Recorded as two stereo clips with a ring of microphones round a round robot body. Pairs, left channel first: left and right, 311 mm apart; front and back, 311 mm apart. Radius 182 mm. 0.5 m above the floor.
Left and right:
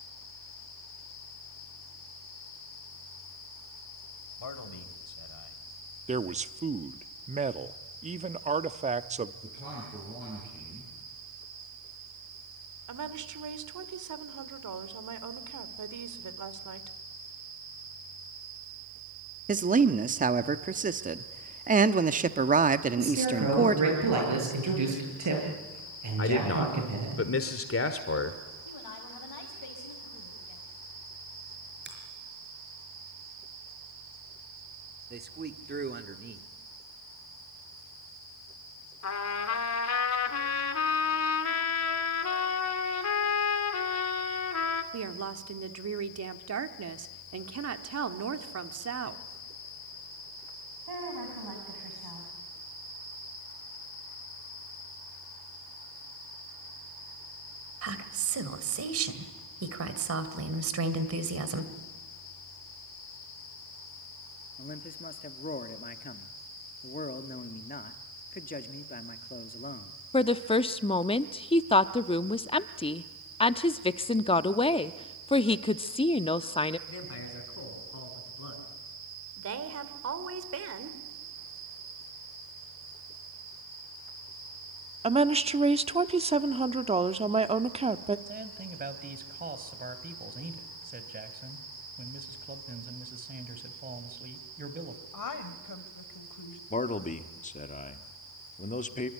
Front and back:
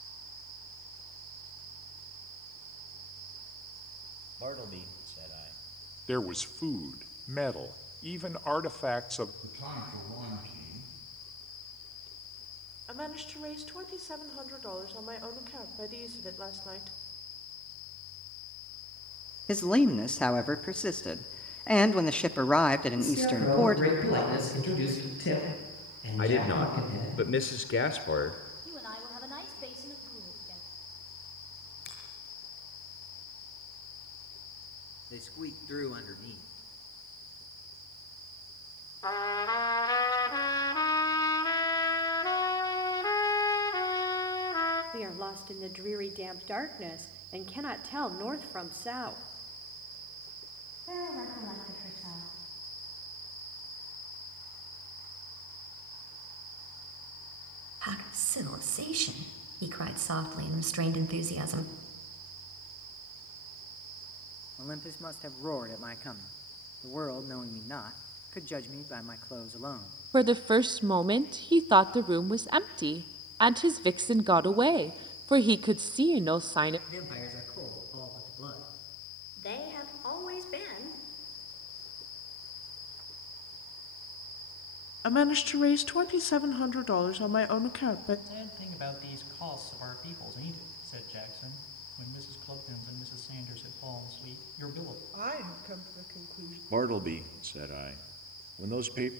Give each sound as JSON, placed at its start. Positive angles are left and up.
{"t": 4.4, "sound": "a man speaking", "azimuth_deg": 115, "distance_m": 2.5}
{"t": 6.1, "sound": "a man speaking", "azimuth_deg": -90, "distance_m": 0.7}
{"t": 9.4, "sound": "a man speaking", "azimuth_deg": -155, "distance_m": 8.0}
{"t": 12.9, "sound": "a woman speaking", "azimuth_deg": -90, "distance_m": 2.0}
{"t": 19.5, "sound": "a man speaking", "azimuth_deg": -85, "distance_m": 1.0}
{"t": 23.0, "sound": "a man speaking", "azimuth_deg": -55, "distance_m": 10.0}
{"t": 26.2, "sound": "a man speaking", "azimuth_deg": 50, "distance_m": 1.6}
{"t": 28.6, "sound": "a woman speaking", "azimuth_deg": 85, "distance_m": 4.0}
{"t": 31.9, "sound": "a finger snap", "azimuth_deg": -35, "distance_m": 6.5}
{"t": 35.1, "sound": "a man speaking", "azimuth_deg": -40, "distance_m": 1.9}
{"t": 39.0, "sound": "a trumpet", "azimuth_deg": 75, "distance_m": 2.0}
{"t": 44.9, "sound": "a woman speaking", "azimuth_deg": -95, "distance_m": 1.5}
{"t": 50.9, "sound": "a woman speaking", "azimuth_deg": -85, "distance_m": 5.5}
{"t": 57.8, "sound": "a woman speaking", "azimuth_deg": -135, "distance_m": 2.0}
{"t": 64.6, "sound": "a man speaking", "azimuth_deg": 75, "distance_m": 1.3}
{"t": 70.1, "sound": "a woman speaking", "azimuth_deg": 130, "distance_m": 0.7}
{"t": 76.9, "sound": "a man speaking", "azimuth_deg": 45, "distance_m": 7.0}
{"t": 79.4, "sound": "a woman speaking", "azimuth_deg": -55, "distance_m": 2.5}
{"t": 85.0, "sound": "a woman speaking", "azimuth_deg": -25, "distance_m": 1.0}
{"t": 88.3, "sound": "a man speaking", "azimuth_deg": -30, "distance_m": 3.0}
{"t": 95.1, "sound": "a woman speaking", "azimuth_deg": 120, "distance_m": 2.5}
{"t": 96.7, "sound": "a man speaking", "azimuth_deg": 140, "distance_m": 1.2}